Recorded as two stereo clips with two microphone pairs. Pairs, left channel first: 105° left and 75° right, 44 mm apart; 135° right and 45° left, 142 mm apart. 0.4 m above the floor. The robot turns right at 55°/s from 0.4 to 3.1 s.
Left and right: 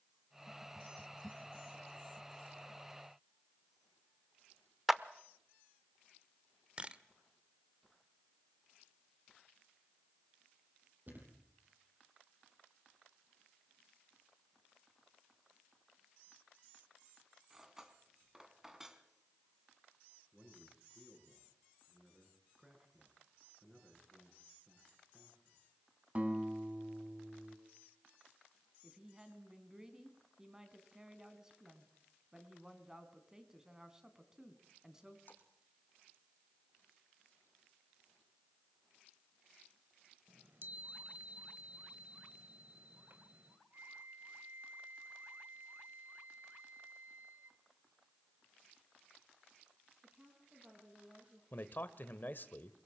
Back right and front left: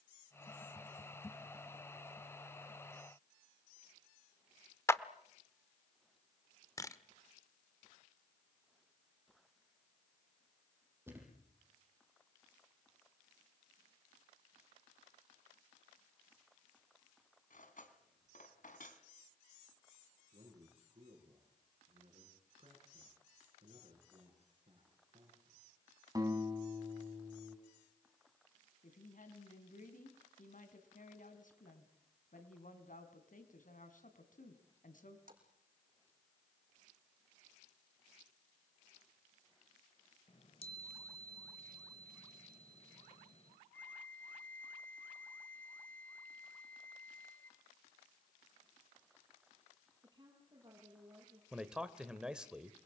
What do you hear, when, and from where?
4.9 s a clap: 140° right, 0.9 m
6.8 s a camera shutter: 95° right, 1.2 m
11.1 s a thud: 30° right, 6.5 m
17.5 s cutlery clinking: 155° right, 2.5 m
20.3 s a man speaking: 5° left, 6.5 m
26.1 s a guitar: 20° right, 3.5 m
28.8 s a woman speaking: 150° right, 3.5 m
35.3 s a splash: 60° left, 5.5 m
40.3 s a chime: 100° right, 1.5 m
43.7 s a flute: 60° right, 1.0 m
50.0 s a woman speaking: 15° right, 9.5 m
51.5 s a man speaking: 125° left, 1.2 m